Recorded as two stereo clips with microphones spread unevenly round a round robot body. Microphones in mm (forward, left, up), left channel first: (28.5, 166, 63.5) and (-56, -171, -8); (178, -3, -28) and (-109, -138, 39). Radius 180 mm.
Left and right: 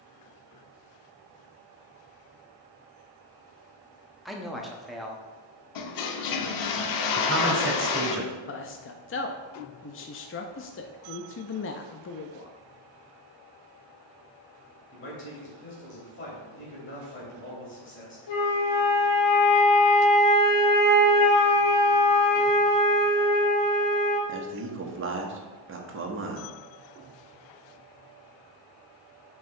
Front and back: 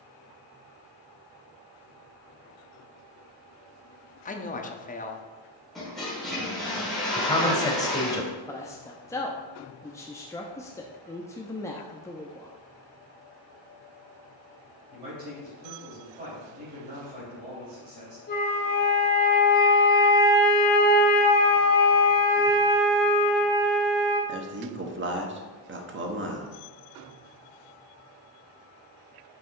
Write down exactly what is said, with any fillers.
I knew I should fail. The common set stage of Uh, stepped out. She struck the stick into the mat of the wigwam. You might take it to pistols and fight, but he could not fight the ball with success. As the eagle flies about twelve miles.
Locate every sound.
4.2 s a man speaking: 25° right, 0.9 m
5.8 s a toilet flushing: 115° left, 0.9 m
7.2 s a man speaking: 50° right, 2.0 m
8.5 s a man speaking: 50° left, 0.5 m
14.9 s a man speaking: 135° left, 3.5 m
18.3 s a flute: 85° left, 1.8 m
24.3 s a man speaking: 100° right, 1.2 m